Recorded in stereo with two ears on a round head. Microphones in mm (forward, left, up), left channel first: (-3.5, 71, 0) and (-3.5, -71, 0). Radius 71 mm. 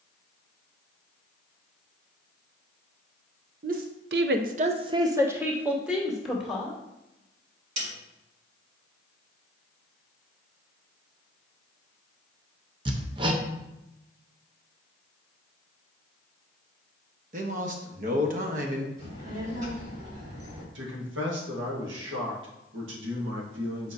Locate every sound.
3.6 s a woman speaking: 55° right (ahead or behind), 0.8 m; by 6.8 s centre (ahead or behind), 2 m
7.8 s a snare drum: 45° right (ahead or behind), 2.5 m
12.8 s hammering: 30° right (ahead or behind), 0.7 m
17.3 s a man speaking: 50° right (ahead or behind), 1.0 m
19.0 s a child speaking: 50° right (ahead or behind), 3 m
20.8 s a man speaking: 90° right, 1.6 m